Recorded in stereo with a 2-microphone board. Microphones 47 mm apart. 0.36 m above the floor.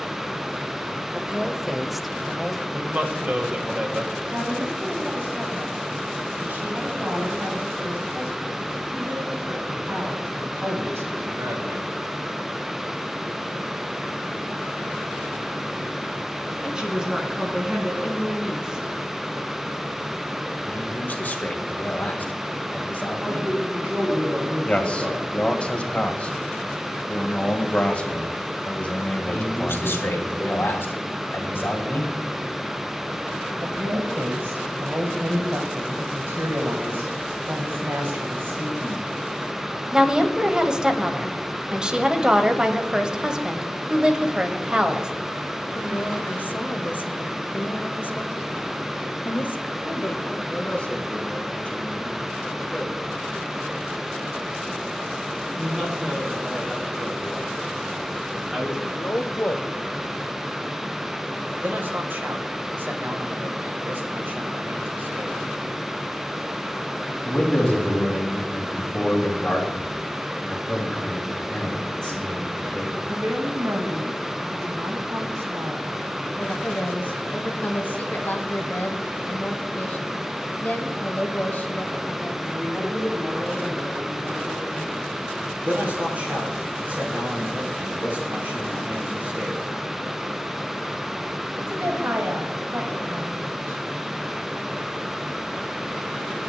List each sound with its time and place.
1.1 s a woman speaking: 20° right (ahead or behind), 1.2 m; by 2.6 s 5° left (ahead or behind), 1.7 m
2.7 s a woman speaking: 30° right (ahead or behind), 1.9 m
4.3 s a woman speaking: 40° right (ahead or behind), 5.5 m
10.4 s a man speaking: 65° right (ahead or behind), 4 m
16.6 s a woman speaking: 15° right (ahead or behind), 3 m
20.6 s a man speaking: 40° left (ahead or behind), 1.8 m
23.1 s a man speaking: 30° right (ahead or behind), 4 m
24.7 s a man speaking: 30° left (ahead or behind), 2 m
29.2 s a man speaking: 60° left (ahead or behind), 3 m
33.6 s a woman speaking: 55° right (ahead or behind), 2 m
39.9 s a woman speaking: 15° right (ahead or behind), 1.6 m
45.8 s a woman speaking: 45° left (ahead or behind), 1.2 m
50.5 s a man speaking: 25° left (ahead or behind), 4.5 m
55.6 s a woman speaking: 15° right (ahead or behind), 5.5 m
58.9 s a man speaking: 50° left (ahead or behind), 1.2 m
61.6 s a man speaking: 45° right (ahead or behind), 1.8 m
67.2 s a man speaking: 15° left (ahead or behind), 3.5 m
72.9 s a woman speaking: 70° right (ahead or behind), 3.5 m
76.4 s a woman speaking: 40° left (ahead or behind), 3 m
82.4 s a woman speaking: 20° right (ahead or behind), 7 m
85.6 s a man speaking: 35° right (ahead or behind), 8 m
91.6 s a woman speaking: 55° right (ahead or behind), 1.7 m